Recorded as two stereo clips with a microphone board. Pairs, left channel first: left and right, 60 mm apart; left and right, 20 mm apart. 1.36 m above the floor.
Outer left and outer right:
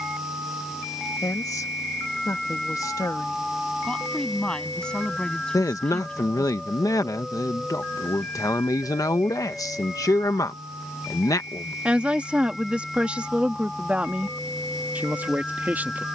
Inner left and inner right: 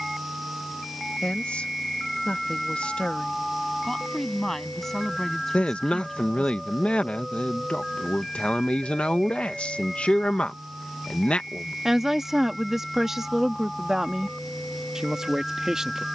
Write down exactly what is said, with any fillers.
Hence, nothing was stirring. Gottfried mined the celebrated Swiss There's nothing really the matter. The doctor will tell him he's an old ass and cheer him up, and that will... As I sat with this precious little group about me, she must wait patiently.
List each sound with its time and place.
1.2 s a woman speaking: 80° left
3.8 s a woman speaking: 15° left (ahead or behind)
5.5 s a man speaking: 75° left (ahead or behind)
11.8 s a woman speaking: 20° right (ahead or behind)
14.9 s a man speaking: 30° right (ahead or behind)